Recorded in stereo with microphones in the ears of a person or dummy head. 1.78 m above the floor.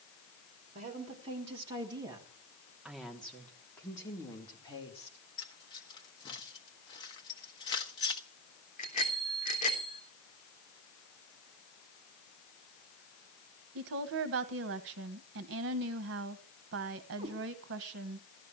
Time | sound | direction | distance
0.8 | a woman speaking | 45° right (ahead or behind) | 4 m
5.4 | keys jangling | 25° left (ahead or behind) | 1.2 m
8.8 | a bicycle bell | 40° left (ahead or behind) | 3.5 m
13.8 | a woman speaking | 70° right (ahead or behind) | 1.5 m
17.2 | a cat meowing | 30° right (ahead or behind) | 5.5 m